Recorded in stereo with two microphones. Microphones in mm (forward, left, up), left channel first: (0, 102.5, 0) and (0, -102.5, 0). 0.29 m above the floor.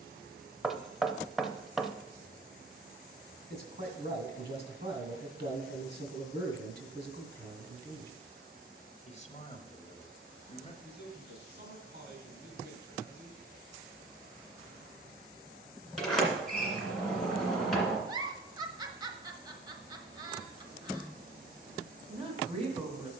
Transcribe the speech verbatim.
It's quite right and justifiable if done from a simple aversion to physical pain and confusion. He smiled a little. You have deserved a solid high Do not grieve over it,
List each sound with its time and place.
0.6 s knocking: centre (ahead or behind), 0.6 m
3.5 s a man speaking: 50° right (ahead or behind), 2 m
9.1 s a man speaking: 30° left (ahead or behind), 1.0 m
10.8 s a man speaking: 55° right (ahead or behind), 3 m
16.0 s a sliding door: centre (ahead or behind), 2 m
18.1 s a giggle: 20° right (ahead or behind), 0.8 m
22.1 s a woman speaking: 30° right (ahead or behind), 1.6 m